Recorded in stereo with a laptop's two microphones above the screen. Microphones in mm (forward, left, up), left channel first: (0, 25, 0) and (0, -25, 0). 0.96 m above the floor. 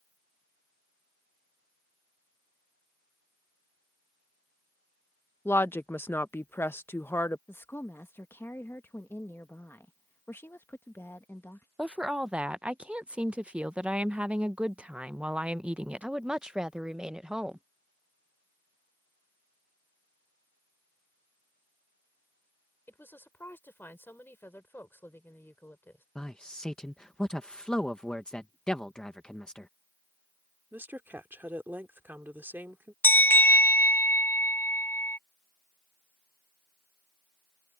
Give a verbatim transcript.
Logic must not be pressed too hard. The schoolmaster carried her to an inn nearby, where she was put to bed and doctored. But for all that, I can't seem to feel that I am having a good time while I am eating it. I would much rather remain at home. It was a surprise to find so many feathered folks living in the eucalyptus. By Satan, what a flow of words that devil driver can muster. Mister Ketch had at length come to the same conclusion.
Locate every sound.
5.5 s a woman speaking: 50° left (ahead or behind)
7.5 s a woman speaking: 55° left (ahead or behind)
11.8 s a woman speaking: 25° right (ahead or behind)
16.0 s a woman speaking: 15° right (ahead or behind)
22.9 s a woman speaking: 50° left (ahead or behind)
26.1 s a man speaking: 15° left (ahead or behind)
30.7 s a woman speaking: 45° right (ahead or behind)
33.0 s a bell: 50° left (ahead or behind)